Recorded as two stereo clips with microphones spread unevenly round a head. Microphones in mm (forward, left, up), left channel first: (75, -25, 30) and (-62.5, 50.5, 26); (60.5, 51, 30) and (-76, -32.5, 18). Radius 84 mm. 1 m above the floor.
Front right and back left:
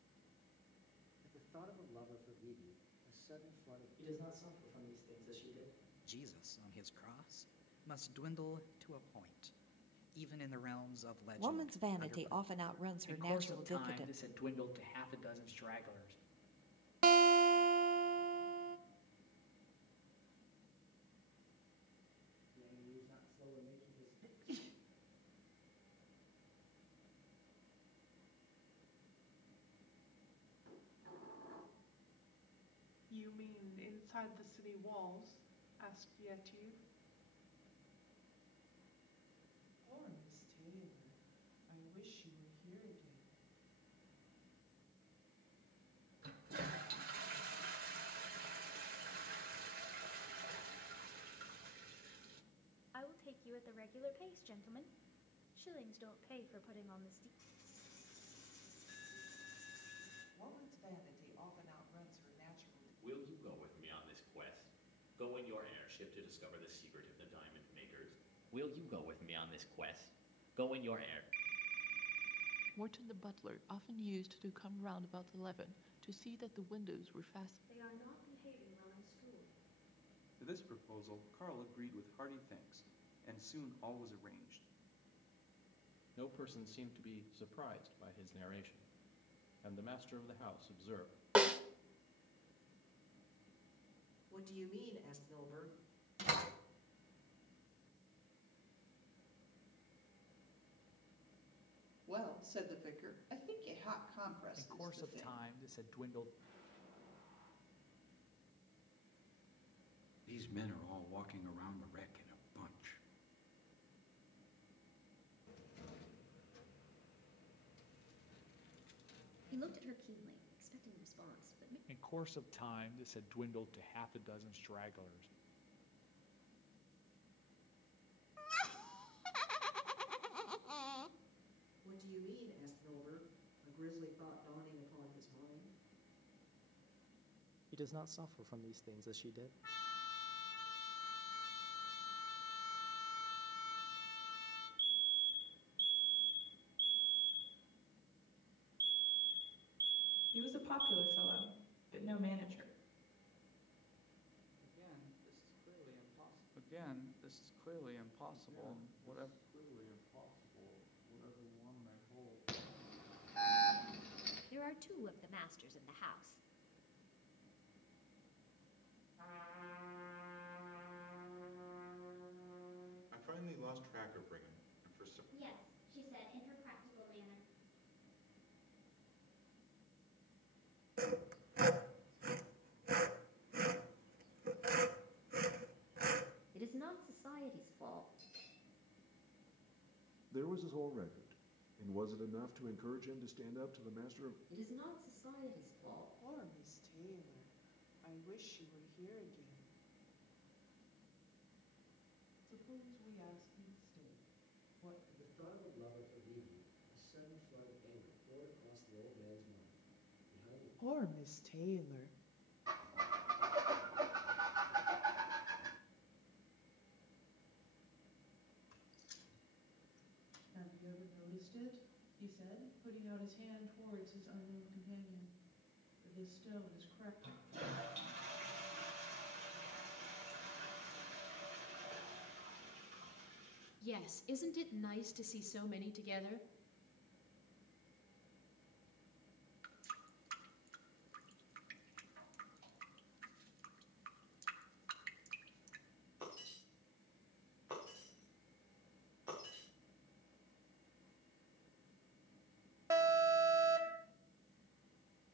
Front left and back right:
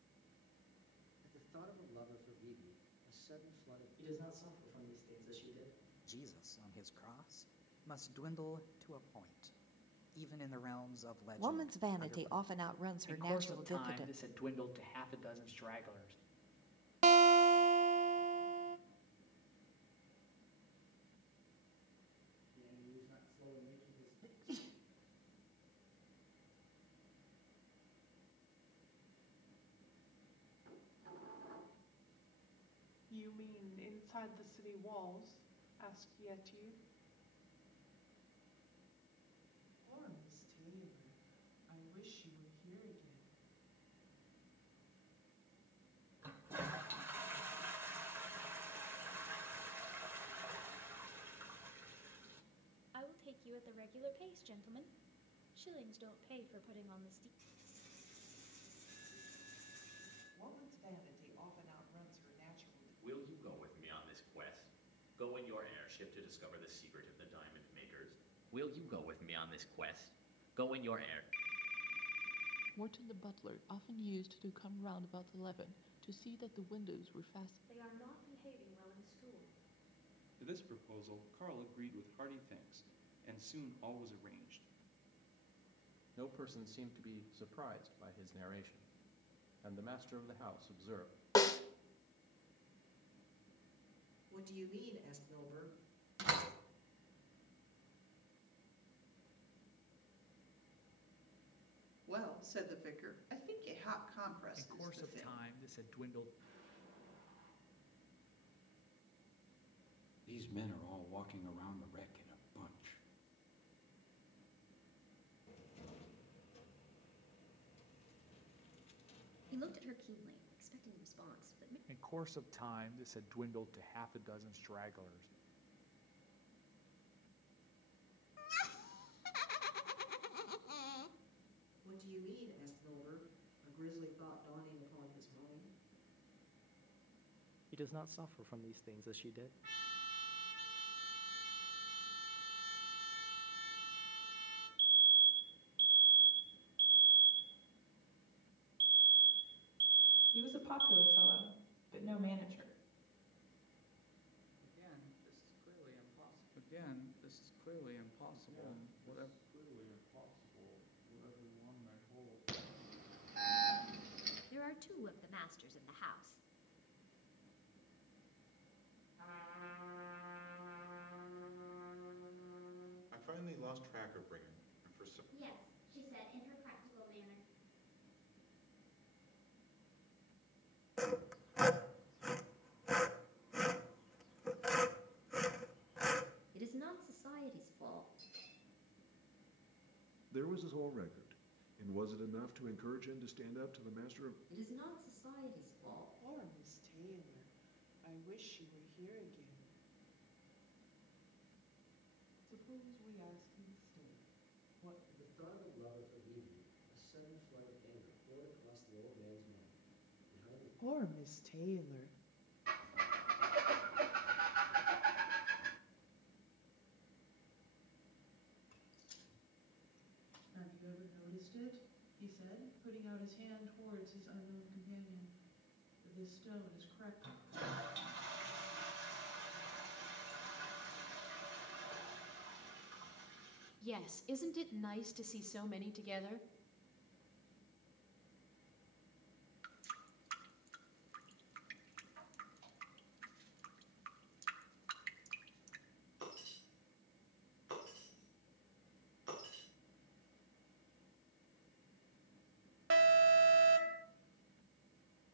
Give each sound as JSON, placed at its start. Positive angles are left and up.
{"t": 1.2, "sound": "a man speaking", "azimuth_deg": -130, "distance_m": 2.0}
{"t": 4.0, "sound": "a man speaking", "azimuth_deg": -165, "distance_m": 9.0}
{"t": 6.0, "sound": "a man speaking", "azimuth_deg": -40, "distance_m": 0.6}
{"t": 11.4, "sound": "a woman speaking", "azimuth_deg": 175, "distance_m": 0.6}
{"t": 13.1, "sound": "a man speaking", "azimuth_deg": -55, "distance_m": 2.0}
{"t": 17.0, "sound": "a guitar", "azimuth_deg": 175, "distance_m": 0.6}
{"t": 22.5, "sound": "a man speaking", "azimuth_deg": -145, "distance_m": 7.5}
{"t": 24.2, "sound": "a sneeze", "azimuth_deg": 145, "distance_m": 1.5}
{"t": 30.6, "sound": "dishes clattering", "azimuth_deg": -175, "distance_m": 5.5}
{"t": 33.1, "sound": "a woman speaking", "azimuth_deg": -40, "distance_m": 2.0}
{"t": 39.8, "sound": "a woman speaking", "azimuth_deg": -150, "distance_m": 4.5}
{"t": 46.2, "sound": "a toilet flushing", "azimuth_deg": 135, "distance_m": 1.0}
{"t": 52.9, "sound": "a woman speaking", "azimuth_deg": -105, "distance_m": 1.0}
{"t": 57.4, "sound": "a dropped coin", "azimuth_deg": -100, "distance_m": 5.0}
{"t": 60.3, "sound": "a woman speaking", "azimuth_deg": -100, "distance_m": 4.5}
{"t": 63.0, "sound": "a man speaking", "azimuth_deg": -155, "distance_m": 4.0}
{"t": 68.5, "sound": "a man speaking", "azimuth_deg": -165, "distance_m": 1.1}
{"t": 71.3, "sound": "a phone ringing", "azimuth_deg": 120, "distance_m": 1.6}
{"t": 72.8, "sound": "a woman speaking", "azimuth_deg": 70, "distance_m": 0.5}
{"t": 77.7, "sound": "a woman speaking", "azimuth_deg": -60, "distance_m": 3.0}
{"t": 80.4, "sound": "a man speaking", "azimuth_deg": -100, "distance_m": 1.5}
{"t": 86.2, "sound": "a man speaking", "azimuth_deg": -85, "distance_m": 1.0}
{"t": 91.3, "sound": "a snare drum", "azimuth_deg": 70, "distance_m": 0.7}
{"t": 94.3, "sound": "a woman speaking", "azimuth_deg": -115, "distance_m": 4.0}
{"t": 96.2, "sound": "a door slam", "azimuth_deg": -160, "distance_m": 4.0}
{"t": 102.1, "sound": "a woman speaking", "azimuth_deg": -150, "distance_m": 2.5}
{"t": 104.6, "sound": "a man speaking", "azimuth_deg": 35, "distance_m": 1.1}
{"t": 106.4, "sound": "an explosion", "azimuth_deg": -145, "distance_m": 9.0}
{"t": 110.3, "sound": "a man speaking", "azimuth_deg": -30, "distance_m": 1.4}
{"t": 115.5, "sound": "a cupboard door", "azimuth_deg": -20, "distance_m": 1.2}
{"t": 119.5, "sound": "a woman speaking", "azimuth_deg": -175, "distance_m": 1.7}
{"t": 121.9, "sound": "a man speaking", "azimuth_deg": -80, "distance_m": 0.5}
{"t": 128.4, "sound": "laughter", "azimuth_deg": 55, "distance_m": 0.8}
{"t": 131.8, "sound": "a woman speaking", "azimuth_deg": -145, "distance_m": 9.0}
{"t": 137.7, "sound": "a man speaking", "azimuth_deg": 155, "distance_m": 0.5}
{"t": 139.6, "sound": "a trumpet", "azimuth_deg": -100, "distance_m": 2.5}
{"t": 144.8, "sound": "a fire alarm", "azimuth_deg": -140, "distance_m": 4.0}
{"t": 150.3, "sound": "a woman speaking", "azimuth_deg": -85, "distance_m": 5.5}
{"t": 154.6, "sound": "a man speaking", "azimuth_deg": -155, "distance_m": 3.0}
{"t": 156.6, "sound": "a man speaking", "azimuth_deg": 65, "distance_m": 1.0}
{"t": 158.3, "sound": "a man speaking", "azimuth_deg": -105, "distance_m": 2.5}
{"t": 162.5, "sound": "an alarm", "azimuth_deg": -110, "distance_m": 3.5}
{"t": 164.5, "sound": "a woman speaking", "azimuth_deg": 10, "distance_m": 0.9}
{"t": 169.2, "sound": "a trumpet", "azimuth_deg": -130, "distance_m": 6.5}
{"t": 173.1, "sound": "a man speaking", "azimuth_deg": -175, "distance_m": 2.5}
{"t": 175.3, "sound": "a woman speaking", "azimuth_deg": -155, "distance_m": 9.5}
{"t": 181.0, "sound": "sawing", "azimuth_deg": 120, "distance_m": 0.9}
{"t": 186.5, "sound": "a woman speaking", "azimuth_deg": -130, "distance_m": 1.4}
{"t": 188.2, "sound": "a bell", "azimuth_deg": -170, "distance_m": 10.0}
{"t": 190.3, "sound": "a man speaking", "azimuth_deg": -140, "distance_m": 0.9}
{"t": 194.5, "sound": "a woman speaking", "azimuth_deg": 180, "distance_m": 9.5}
{"t": 196.2, "sound": "a woman speaking", "azimuth_deg": -100, "distance_m": 2.0}
{"t": 202.5, "sound": "a woman speaking", "azimuth_deg": -90, "distance_m": 6.0}
{"t": 205.1, "sound": "a man speaking", "azimuth_deg": -165, "distance_m": 9.5}
{"t": 210.8, "sound": "a woman speaking", "azimuth_deg": -10, "distance_m": 0.7}
{"t": 212.7, "sound": "a squeak", "azimuth_deg": -145, "distance_m": 0.5}
{"t": 218.7, "sound": "footsteps", "azimuth_deg": -15, "distance_m": 2.0}
{"t": 220.5, "sound": "a woman speaking", "azimuth_deg": -145, "distance_m": 8.0}
{"t": 227.2, "sound": "a toilet flushing", "azimuth_deg": -160, "distance_m": 3.0}
{"t": 233.8, "sound": "a woman speaking", "azimuth_deg": -55, "distance_m": 1.7}
{"t": 239.6, "sound": "a running tap", "azimuth_deg": -175, "distance_m": 1.1}
{"t": 246.2, "sound": "breaking glass", "azimuth_deg": -130, "distance_m": 8.0}
{"t": 252.9, "sound": "an alarm", "azimuth_deg": -135, "distance_m": 1.1}